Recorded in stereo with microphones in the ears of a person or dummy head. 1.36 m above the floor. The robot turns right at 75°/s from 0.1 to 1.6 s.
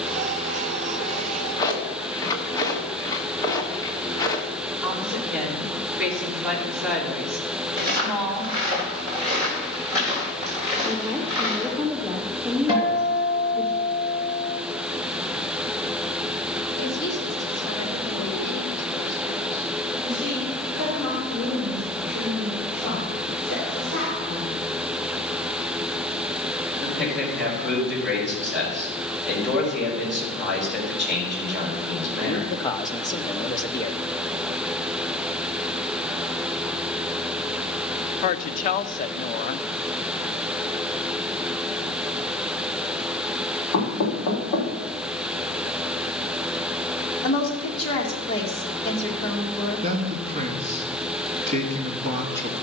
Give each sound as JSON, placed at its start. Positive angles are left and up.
{"t": 1.2, "sound": "a drawer", "side_deg": 45, "distance_m": 1.1}
{"t": 4.8, "sound": "a woman speaking", "side_deg": -10, "distance_m": 3.5}
{"t": 7.8, "sound": "footsteps", "side_deg": -25, "distance_m": 3.0}
{"t": 10.8, "sound": "a woman speaking", "side_deg": -5, "distance_m": 2.0}
{"t": 12.7, "sound": "a guitar", "side_deg": -25, "distance_m": 4.5}
{"t": 16.8, "sound": "a woman speaking", "side_deg": 15, "distance_m": 3.5}
{"t": 20.0, "sound": "a woman speaking", "side_deg": -5, "distance_m": 5.0}
{"t": 26.8, "sound": "a man speaking", "side_deg": 0, "distance_m": 4.5}
{"t": 32.2, "sound": "a man speaking", "side_deg": 20, "distance_m": 0.8}
{"t": 38.2, "sound": "a woman speaking", "side_deg": 40, "distance_m": 0.6}
{"t": 43.7, "sound": "knocking", "side_deg": 65, "distance_m": 4.0}
{"t": 47.2, "sound": "a woman speaking", "side_deg": 30, "distance_m": 1.9}
{"t": 49.8, "sound": "a man speaking", "side_deg": -50, "distance_m": 2.5}